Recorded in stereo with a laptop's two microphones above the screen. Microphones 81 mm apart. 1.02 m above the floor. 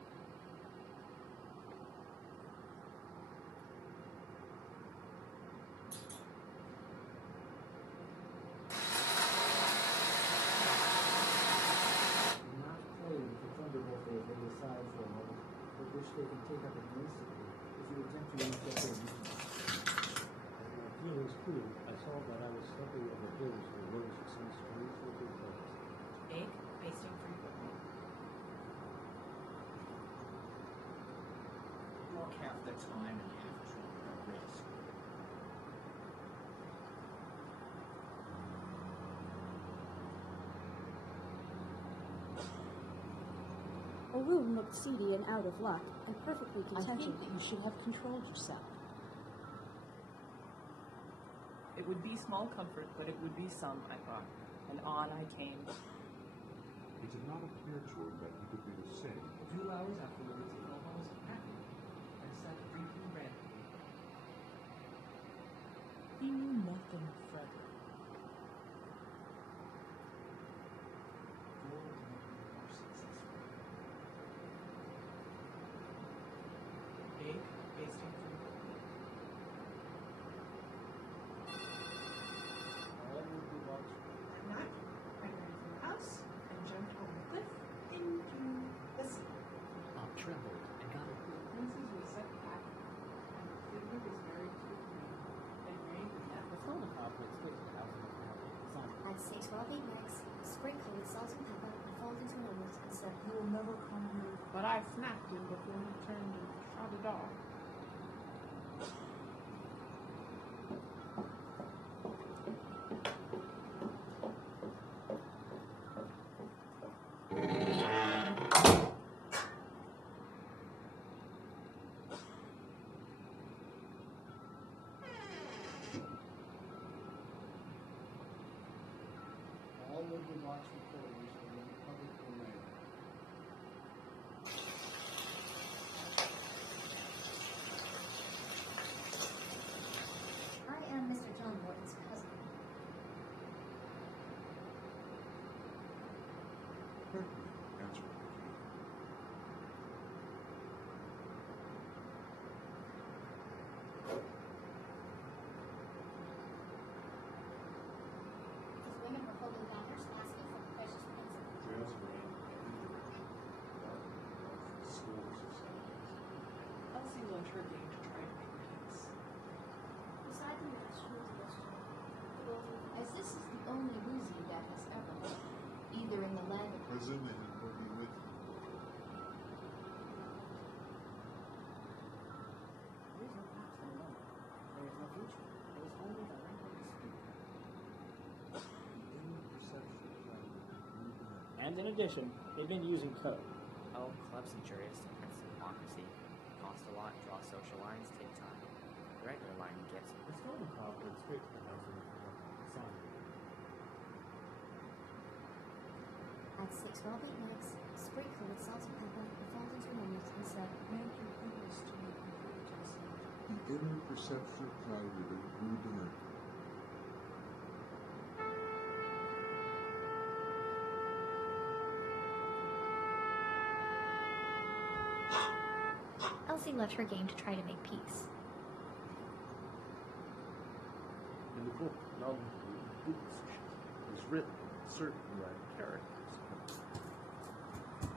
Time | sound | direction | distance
5.9 | a clunk | 75° left (ahead or behind) | 5 m
8.7 | sawing | 35° left (ahead or behind) | 0.9 m
12.4 | a man speaking | 55° left (ahead or behind) | 1.9 m
18.4 | tearing paper | 10° left (ahead or behind) | 2.5 m
20.6 | a man speaking | 65° left (ahead or behind) | 0.7 m
26.3 | a woman speaking | 15° left (ahead or behind) | 1.7 m
32.1 | a man speaking | 5° left (ahead or behind) | 1.9 m
38.3 | a microwave | 20° left (ahead or behind) | 1.2 m
44.1 | a woman speaking | 60° left (ahead or behind) | 0.5 m
46.8 | a woman speaking | 70° left (ahead or behind) | 0.6 m
51.8 | a woman speaking | 35° right (ahead or behind) | 0.9 m
57.0 | a man speaking | 40° right (ahead or behind) | 1.0 m
59.4 | a man speaking | 45° left (ahead or behind) | 1.0 m
66.2 | a woman speaking | 75° left (ahead or behind) | 0.5 m
71.6 | a man speaking | 15° left (ahead or behind) | 2.5 m
77.2 | a woman speaking | 15° left (ahead or behind) | 2.5 m
81.5 | a ringtone | 25° left (ahead or behind) | 2.5 m
83.0 | a man speaking | 20° left (ahead or behind) | 2.5 m
84.3 | a woman speaking | 35° left (ahead or behind) | 3.5 m
90.0 | a man speaking | 15° right (ahead or behind) | 0.8 m
91.3 | a woman speaking | centre (ahead or behind) | 2 m
96.5 | a man speaking | 60° right (ahead or behind) | 0.5 m
99.0 | a woman speaking | 40° left (ahead or behind) | 1.8 m
103.2 | a woman speaking | 35° left (ahead or behind) | 0.8 m
104.5 | a woman speaking | 25° left (ahead or behind) | 0.7 m
110.7 | running footsteps | 40° right (ahead or behind) | 2.0 m
117.3 | a door slam | 10° right (ahead or behind) | 1.7 m
119.3 | a clap | 30° left (ahead or behind) | 4 m
125.0 | a squeak | 5° right (ahead or behind) | 1.9 m
129.8 | a man speaking | 5° left (ahead or behind) | 2.0 m
134.5 | frying | 70° left (ahead or behind) | 1.8 m
140.7 | a woman speaking | 35° left (ahead or behind) | 2.0 m
147.1 | a man speaking | 10° left (ahead or behind) | 0.8 m
154.0 | a whoosh | 25° left (ahead or behind) | 4.5 m
158.7 | a woman speaking | 80° left | 5 m
161.6 | a man speaking | 45° left (ahead or behind) | 3 m
166.9 | a woman speaking | 10° right (ahead or behind) | 2.5 m
170.3 | a woman speaking | 55° left (ahead or behind) | 2.5 m
172.9 | a woman speaking | 70° left (ahead or behind) | 2.0 m
176.9 | a man speaking | 55° left (ahead or behind) | 1.1 m
183.1 | a man speaking | 15° right (ahead or behind) | 1.1 m
188.9 | a man speaking | 50° left (ahead or behind) | 0.6 m
191.6 | a man speaking | 75° right (ahead or behind) | 0.6 m
193.9 | a man speaking | centre (ahead or behind) | 0.8 m
200.3 | a man speaking | 40° right (ahead or behind) | 2.5 m
206.6 | a woman speaking | 40° left (ahead or behind) | 0.8 m
210.8 | a woman speaking | 20° right (ahead or behind) | 1.6 m
213.5 | a man speaking | 55° left (ahead or behind) | 0.8 m
218.4 | a trumpet | 30° left (ahead or behind) | 3 m
224.9 | ticking | 65° left (ahead or behind) | 3.5 m
226.5 | a woman speaking | 10° left (ahead or behind) | 0.8 m
231.5 | a man speaking | 25° right (ahead or behind) | 0.6 m
236.7 | tape being pulled | 40° right (ahead or behind) | 1.9 m